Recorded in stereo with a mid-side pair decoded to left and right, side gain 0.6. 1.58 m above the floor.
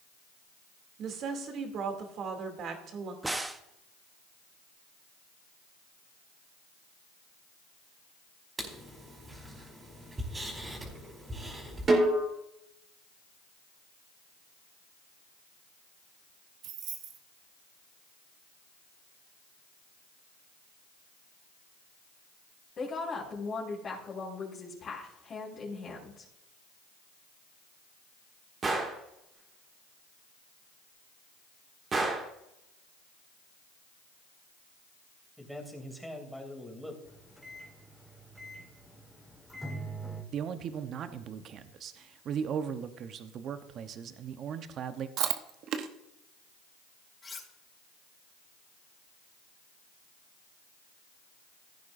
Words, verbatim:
Necessity brought the father back to London. They got up and wandered back along Wiggs's path, hand in hand. Advancing his hand by little and little. The only people not in blue canvas were the overlookers of the workplaces and the orange-clad labor.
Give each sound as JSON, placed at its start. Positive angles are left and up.
{"t": 1.0, "sound": "a woman speaking", "azimuth_deg": -55, "distance_m": 2.5}
{"t": 3.2, "sound": "a crack", "azimuth_deg": -15, "distance_m": 1.0}
{"t": 8.6, "sound": "writing", "azimuth_deg": -20, "distance_m": 4.0}
{"t": 11.9, "sound": "a snare drum", "azimuth_deg": -35, "distance_m": 3.5}
{"t": 16.6, "sound": "keys jangling", "azimuth_deg": -55, "distance_m": 1.9}
{"t": 22.8, "sound": "a woman speaking", "azimuth_deg": 35, "distance_m": 4.5}
{"t": 28.6, "sound": "a gunshot", "azimuth_deg": -30, "distance_m": 2.0}
{"t": 35.4, "sound": "a man speaking", "azimuth_deg": 0, "distance_m": 3.0}
{"t": 37.0, "sound": "a microwave", "azimuth_deg": 0, "distance_m": 3.5}
{"t": 40.3, "sound": "a man speaking", "azimuth_deg": -50, "distance_m": 0.9}
{"t": 45.2, "sound": "chewing", "azimuth_deg": -60, "distance_m": 1.0}
{"t": 47.2, "sound": "cutlery clinking", "azimuth_deg": 20, "distance_m": 5.0}